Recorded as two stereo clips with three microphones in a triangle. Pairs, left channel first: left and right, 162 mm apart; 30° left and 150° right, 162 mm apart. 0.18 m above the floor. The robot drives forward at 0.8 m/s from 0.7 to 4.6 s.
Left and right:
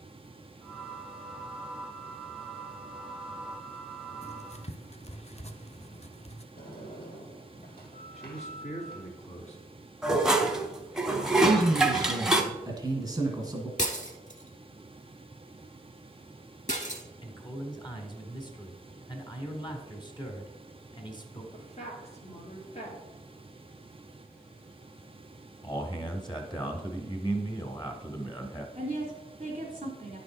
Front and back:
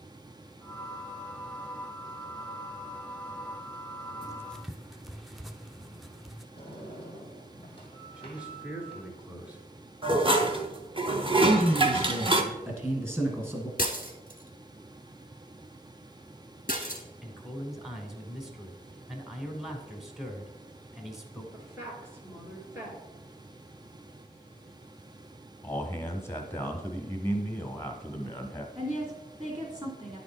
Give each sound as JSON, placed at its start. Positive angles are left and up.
{"t": 4.2, "sound": "writing", "azimuth_deg": 75, "distance_m": 0.5}
{"t": 6.6, "sound": "a sliding door", "azimuth_deg": 85, "distance_m": 2.5}
{"t": 8.2, "sound": "a man speaking", "azimuth_deg": 130, "distance_m": 2.0}
{"t": 10.0, "sound": "dishes clattering", "azimuth_deg": -175, "distance_m": 0.9}
{"t": 11.4, "sound": "a man speaking", "azimuth_deg": -100, "distance_m": 1.7}
{"t": 13.8, "sound": "breaking glass", "azimuth_deg": 55, "distance_m": 1.1}
{"t": 17.2, "sound": "a man speaking", "azimuth_deg": 125, "distance_m": 1.3}
{"t": 21.5, "sound": "a woman speaking", "azimuth_deg": 135, "distance_m": 3.0}
{"t": 25.6, "sound": "a man speaking", "azimuth_deg": 85, "distance_m": 1.1}
{"t": 28.8, "sound": "a woman speaking", "azimuth_deg": -115, "distance_m": 1.9}